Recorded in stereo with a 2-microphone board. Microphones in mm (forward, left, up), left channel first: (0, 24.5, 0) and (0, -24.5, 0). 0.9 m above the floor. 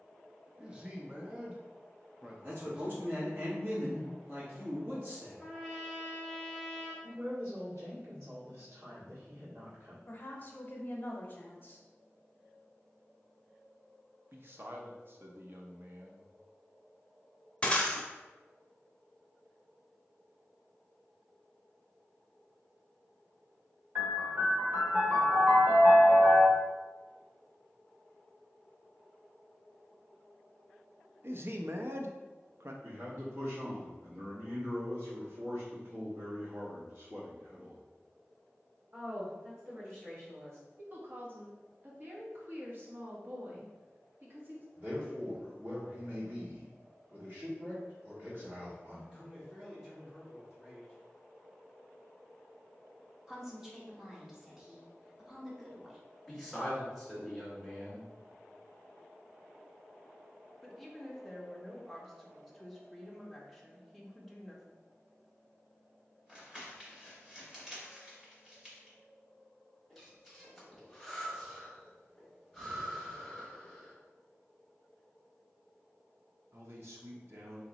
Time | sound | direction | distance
0.6 | a man speaking | 20° right (ahead or behind) | 0.5 m
2.4 | a man speaking | 45° right (ahead or behind) | 1.3 m
5.4 | a trumpet | centre (ahead or behind) | 1.7 m
7.0 | a woman speaking | 80° right | 1.7 m
10.1 | a woman speaking | 40° left (ahead or behind) | 0.8 m
14.3 | a man speaking | 45° right (ahead or behind) | 0.6 m
17.6 | breaking glass | 20° left (ahead or behind) | 0.6 m
23.9 | a piano | 65° right (ahead or behind) | 1.1 m
31.2 | a man speaking | 50° right (ahead or behind) | 0.5 m
32.8 | a man speaking | 60° right (ahead or behind) | 1.4 m
38.9 | a woman speaking | 60° right (ahead or behind) | 1.4 m
40.8 | a woman speaking | 45° right (ahead or behind) | 1.1 m
44.8 | a man speaking | 40° right (ahead or behind) | 1.8 m
49.1 | a man speaking | 10° right (ahead or behind) | 1.0 m
53.3 | a woman speaking | 10° right (ahead or behind) | 0.9 m
56.3 | a man speaking | 10° right (ahead or behind) | 1.9 m
60.6 | a woman speaking | centre (ahead or behind) | 0.8 m
66.3 | crumpling | 15° right (ahead or behind) | 1.5 m
69.9 | breathing | centre (ahead or behind) | 1.3 m
76.5 | a man speaking | 60° right (ahead or behind) | 0.7 m